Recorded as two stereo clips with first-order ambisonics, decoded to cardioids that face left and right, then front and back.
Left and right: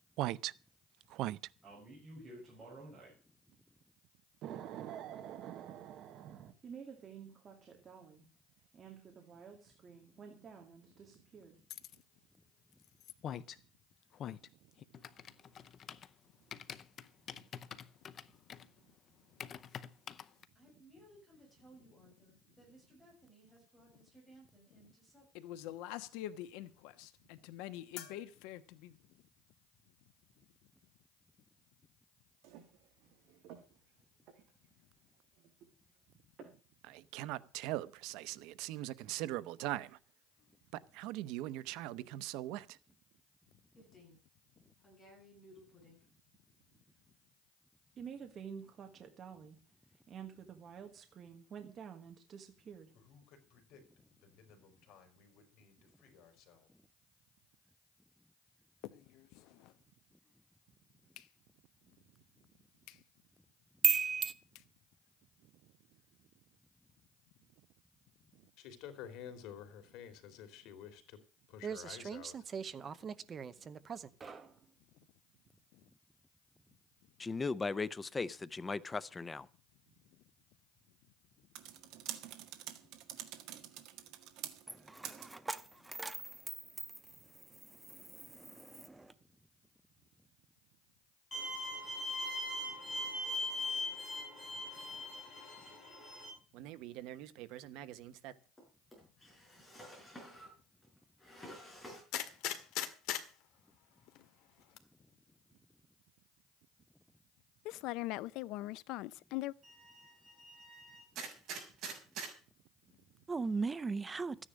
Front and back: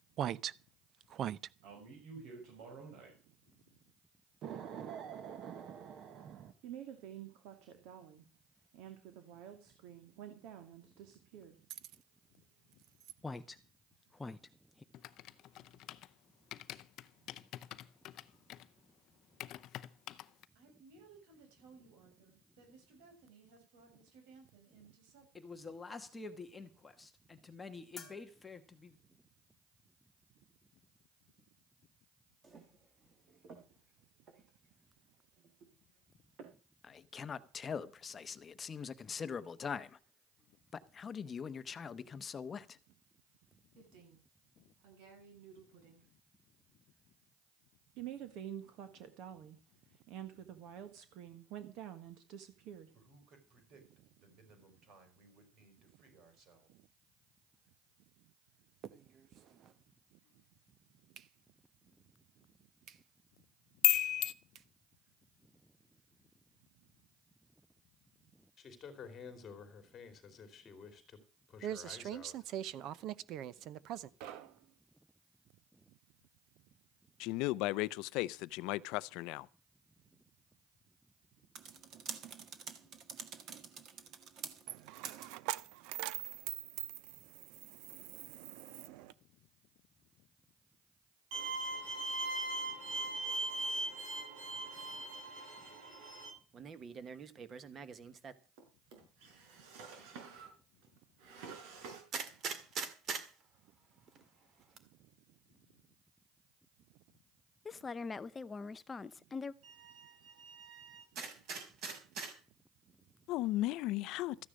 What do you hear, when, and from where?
0.2 s a woman speaking: 125° right, 0.5 m
1.6 s a man speaking: 165° right, 6.5 m
4.4 s an explosion: 130° right, 1.2 m
6.6 s a woman speaking: 155° right, 2 m
11.7 s keys jangling: 140° left, 0.6 m
13.2 s a woman speaking: 65° left, 0.6 m
14.9 s typing on a keyboard: 30° left, 0.7 m
20.6 s a woman speaking: straight behind, 7 m
25.4 s a man speaking: 75° left, 1.1 m
28.0 s a bell: 70° left, 2.0 m
32.4 s footsteps: 110° right, 4 m; by 36.6 s 145° right, 6 m
36.8 s a man speaking: 65° right, 0.8 m
43.8 s a woman speaking: 160° left, 9.5 m
48.0 s a woman speaking: 145° right, 1.6 m
52.9 s a man speaking: 125° left, 4.5 m
58.8 s a finger snap: 120° left, 0.9 m
63.8 s a chime: 30° right, 0.6 m
68.6 s a man speaking: 60° left, 3 m
71.6 s a man speaking: 150° right, 0.8 m
74.2 s knocking: 160° right, 1.4 m
77.2 s a man speaking: 10° left, 0.5 m
81.5 s typing on a keyboard: 120° right, 1.7 m
84.7 s a dropped coin: 170° right, 0.7 m
91.3 s a violin: 165° left, 7 m
96.5 s a man speaking: 110° right, 1.2 m
98.6 s a drawer: 175° left, 5.5 m
102.1 s a gunshot: 120° left, 1.8 m
107.7 s a woman speaking: 70° left, 0.6 m
109.6 s a violin: 160° right, 9 m
111.2 s a gunshot: 135° right, 7 m
113.3 s a woman speaking: 20° right, 0.5 m